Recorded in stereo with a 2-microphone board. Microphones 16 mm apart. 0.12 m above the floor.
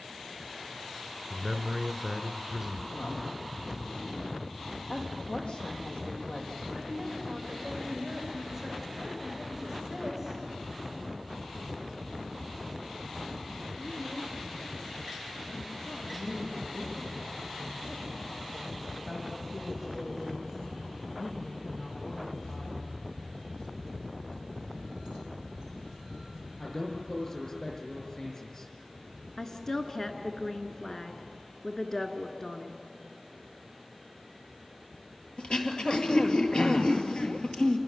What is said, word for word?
Memory of Eddie King. Of course, my husband was responsible and nearly certain to assist. You mentioned this, and how amusing. About his days, we cannot quantify. I don't propose to respect your old fancies. I still kept the green flag with a dove looked on it.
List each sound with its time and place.
1.3 s a man speaking: 15° right (ahead or behind), 1.2 m
2.9 s a man speaking: 80° left, 8 m
4.9 s a woman speaking: 75° left (ahead or behind), 5 m
6.8 s a woman speaking: 20° right (ahead or behind), 9 m
13.7 s a woman speaking: 65° left (ahead or behind), 3.5 m
16.1 s a woman speaking: 35° left (ahead or behind), 8 m
22.3 s keys jangling: 60° left (ahead or behind), 3.5 m
26.6 s a man speaking: 35° left (ahead or behind), 6 m
29.4 s a woman speaking: 30° left (ahead or behind), 1.5 m
35.4 s throat clearing: 60° left (ahead or behind), 2 m